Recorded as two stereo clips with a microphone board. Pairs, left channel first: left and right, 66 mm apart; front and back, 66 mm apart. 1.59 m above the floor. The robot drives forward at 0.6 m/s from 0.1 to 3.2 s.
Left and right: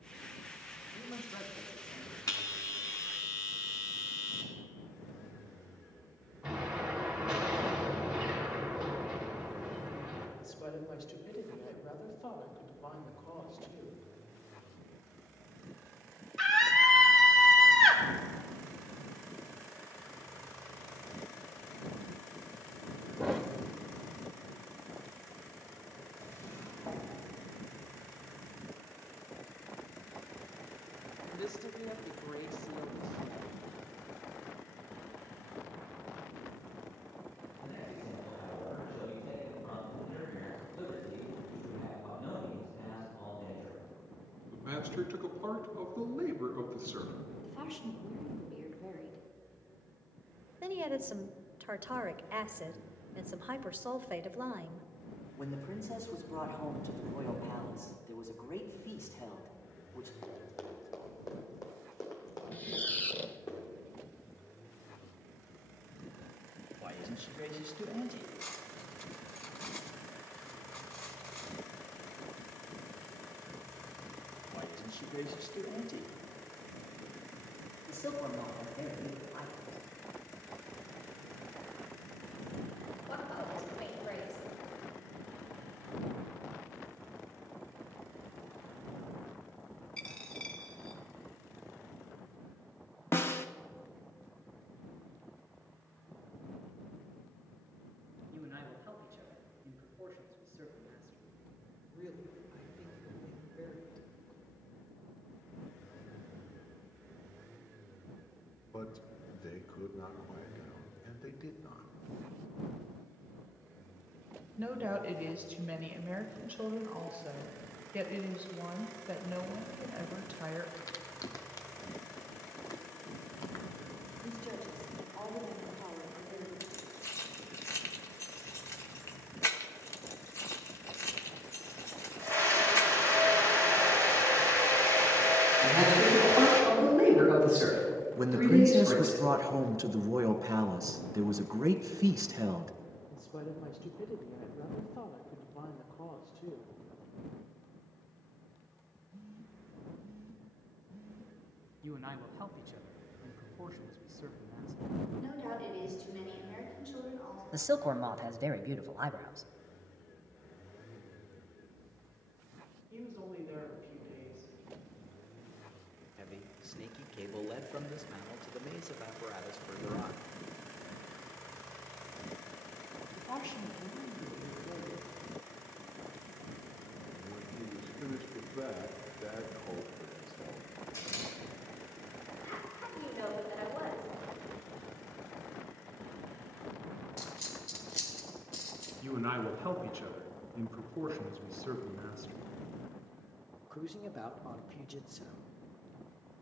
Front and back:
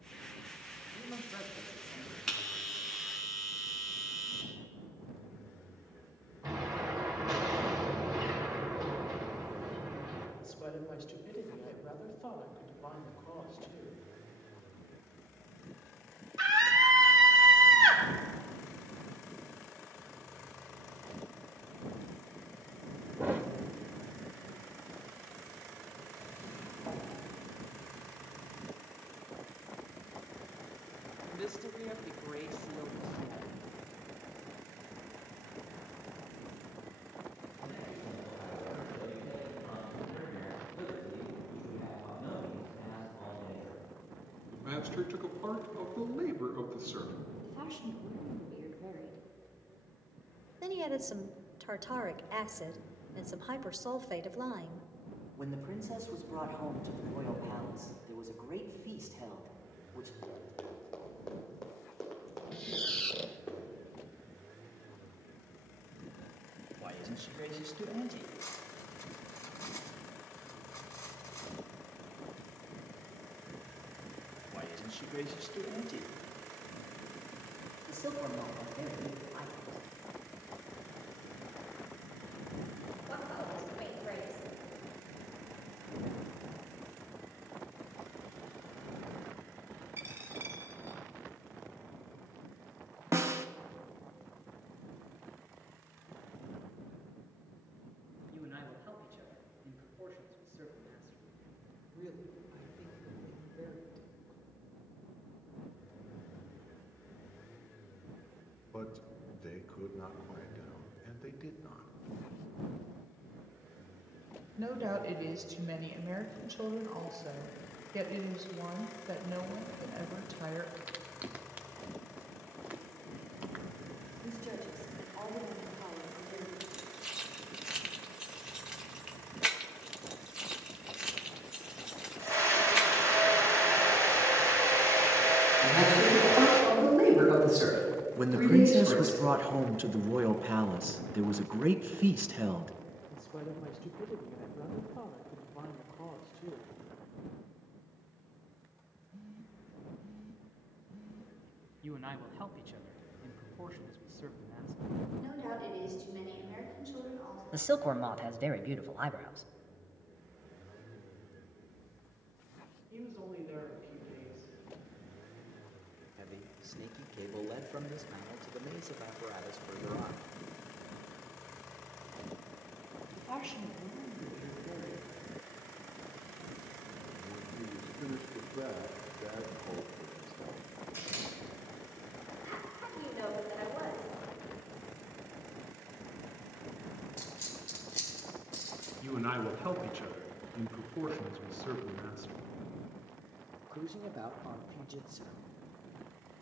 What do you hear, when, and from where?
0.9 s a man speaking: 65° left, 1.8 m; by 2.2 s 85° left, 1.6 m
2.3 s a bell: 80° left, 2.5 m; by 4.5 s 95° left, 2.5 m
6.4 s an explosion: 165° right, 3.5 m
10.4 s a woman speaking: 75° left, 3.5 m
16.4 s a scream: 175° left, 3 m
23.2 s a thud: straight behind, 1.1 m
26.2 s a drawer: 130° left, 4 m
31.3 s a woman speaking: 105° left, 1.0 m
37.6 s a man speaking: 55° left, 7 m
44.5 s a man speaking: 145° right, 3 m
47.4 s a woman speaking: straight behind, 1.8 m
50.6 s a woman speaking: 150° right, 0.8 m
55.4 s a man speaking: 140° left, 3 m
60.2 s running footsteps: 55° left, 3 m; by 63.5 s 100° left, 5 m
62.5 s a squeak: 65° left, 0.7 m
66.8 s a man speaking: 160° right, 2.5 m
68.4 s cutlery clinking: 40° left, 1.6 m
74.5 s a man speaking: 95° left, 1.3 m
77.9 s a man speaking: 145° left, 3.5 m
83.1 s a woman speaking: 75° left, 7 m
90.0 s a dropped coin: 160° left, 2 m
93.1 s a snare drum: 140° left, 0.8 m
98.3 s a man speaking: 140° right, 4 m
101.9 s a woman speaking: 165° left, 4.5 m
108.7 s a man speaking: 80° left, 1.6 m
114.6 s a woman speaking: 155° right, 1.3 m
120.8 s a crack: 115° left, 0.9 m
124.2 s a woman speaking: 150° left, 3.5 m
126.6 s keys jangling: 105° left, 1.0 m
132.2 s a scream: 145° left, 7.5 m
135.6 s a man speaking: 155° right, 6 m
138.2 s a man speaking: 125° right, 1.3 m
143.1 s a woman speaking: 80° left, 1.0 m
149.1 s a phone buzzing: 140° right, 1.3 m
151.8 s a man speaking: 125° right, 0.9 m
155.2 s a woman speaking: 165° left, 6 m
157.5 s a man speaking: 125° right, 0.7 m
162.9 s a woman speaking: 150° right, 6.5 m
166.2 s a man speaking: 170° right, 1.0 m
173.2 s a woman speaking: 100° left, 2.5 m
177.1 s a man speaking: straight behind, 1.2 m
180.9 s a camera shutter: 125° left, 7 m
182.4 s a woman speaking: 140° left, 4.5 m
187.2 s a dropped coin: 55° left, 3 m
189.0 s a man speaking: 135° right, 1.9 m
193.7 s a man speaking: 175° right, 0.6 m